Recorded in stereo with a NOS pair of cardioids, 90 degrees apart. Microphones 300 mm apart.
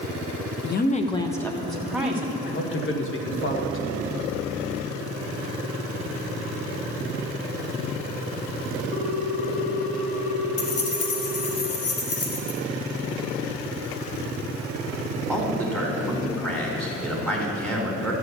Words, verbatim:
The young man glanced up in surprise. I hope to goodness we can follow it. Follow the dark from the crags. Get a mighty camera.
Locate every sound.
0.6 s a woman speaking: 40° left, 0.9 m; by 2.3 s 5° right, 2.5 m
2.4 s a man speaking: 45° left, 1.8 m
8.9 s a ringtone: 50° left, 2.5 m
10.6 s keys jangling: 50° left, 2.5 m
15.3 s a man speaking: 10° left, 3.5 m